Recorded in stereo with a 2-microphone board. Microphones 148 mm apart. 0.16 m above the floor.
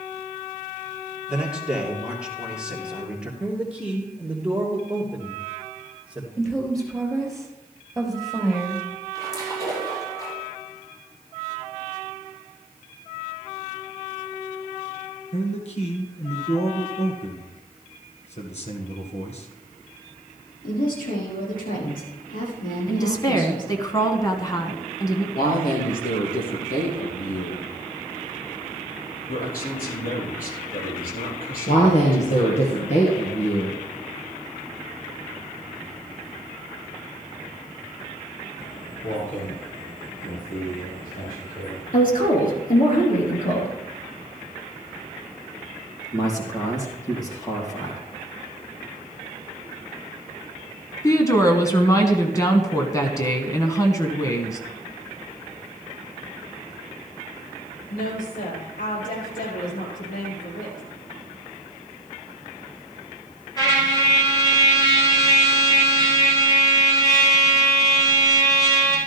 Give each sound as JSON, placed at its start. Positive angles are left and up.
{"t": 1.3, "sound": "a man speaking", "side_deg": -5, "distance_m": 3.0}
{"t": 3.4, "sound": "a man speaking", "side_deg": -10, "distance_m": 3.0}
{"t": 6.4, "sound": "a woman speaking", "side_deg": 0, "distance_m": 3.5}
{"t": 9.2, "sound": "a splash", "side_deg": 20, "distance_m": 5.5}
{"t": 15.3, "sound": "a man speaking", "side_deg": 45, "distance_m": 2.0}
{"t": 20.6, "sound": "a woman speaking", "side_deg": 75, "distance_m": 6.0}
{"t": 22.9, "sound": "a woman speaking", "side_deg": 25, "distance_m": 1.3}
{"t": 25.3, "sound": "a woman speaking", "side_deg": 75, "distance_m": 4.0}
{"t": 29.3, "sound": "a man speaking", "side_deg": 70, "distance_m": 4.5}
{"t": 31.7, "sound": "a woman speaking", "side_deg": 50, "distance_m": 2.5}
{"t": 38.6, "sound": "footsteps", "side_deg": 50, "distance_m": 5.0}
{"t": 41.9, "sound": "a woman speaking", "side_deg": 60, "distance_m": 3.5}
{"t": 46.1, "sound": "a man speaking", "side_deg": 25, "distance_m": 3.5}
{"t": 51.0, "sound": "a woman speaking", "side_deg": 25, "distance_m": 1.4}
{"t": 57.9, "sound": "a woman speaking", "side_deg": 75, "distance_m": 5.5}
{"t": 63.6, "sound": "a trumpet", "side_deg": 25, "distance_m": 5.0}